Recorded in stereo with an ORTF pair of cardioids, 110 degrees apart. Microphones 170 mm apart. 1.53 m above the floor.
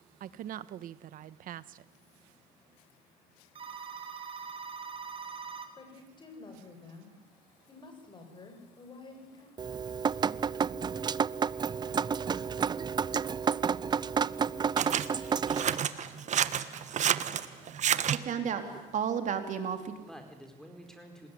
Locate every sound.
0.2 s a woman speaking: 65° right, 1.2 m
3.5 s a phone ringing: 35° right, 4 m
5.8 s a woman speaking: 30° left, 8 m
9.6 s dripping: 30° right, 0.5 m
14.8 s scissors: 50° right, 1.3 m
18.1 s a woman speaking: 50° right, 3.5 m
20.1 s a man speaking: 5° left, 4.5 m